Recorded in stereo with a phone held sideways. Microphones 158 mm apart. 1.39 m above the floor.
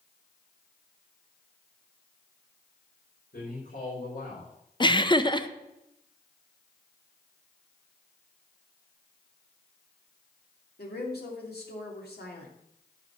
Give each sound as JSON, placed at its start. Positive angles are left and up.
{"t": 3.3, "sound": "a man speaking", "side_deg": 75, "distance_m": 5.0}
{"t": 4.8, "sound": "laughter", "side_deg": 30, "distance_m": 0.8}
{"t": 10.8, "sound": "a woman speaking", "side_deg": 85, "distance_m": 3.0}